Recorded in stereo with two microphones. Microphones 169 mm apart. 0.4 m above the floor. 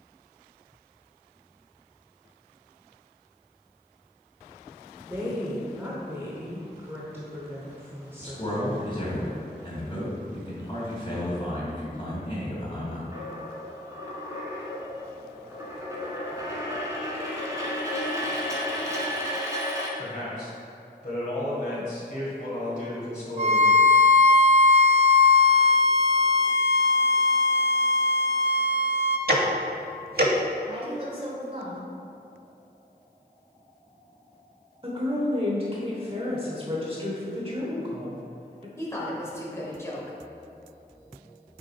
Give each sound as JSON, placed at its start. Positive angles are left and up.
{"t": 5.1, "sound": "a woman speaking", "side_deg": -15, "distance_m": 1.1}
{"t": 8.2, "sound": "a man speaking", "side_deg": 30, "distance_m": 1.9}
{"t": 13.1, "sound": "a dropped coin", "side_deg": -20, "distance_m": 1.4}
{"t": 20.0, "sound": "a man speaking", "side_deg": 50, "distance_m": 1.9}
{"t": 23.4, "sound": "a violin", "side_deg": -45, "distance_m": 0.6}
{"t": 29.3, "sound": "ticking", "side_deg": -70, "distance_m": 0.7}
{"t": 30.7, "sound": "a woman speaking", "side_deg": -35, "distance_m": 1.8}
{"t": 34.8, "sound": "a woman speaking", "side_deg": -35, "distance_m": 1.2}
{"t": 38.8, "sound": "a woman speaking", "side_deg": 15, "distance_m": 1.2}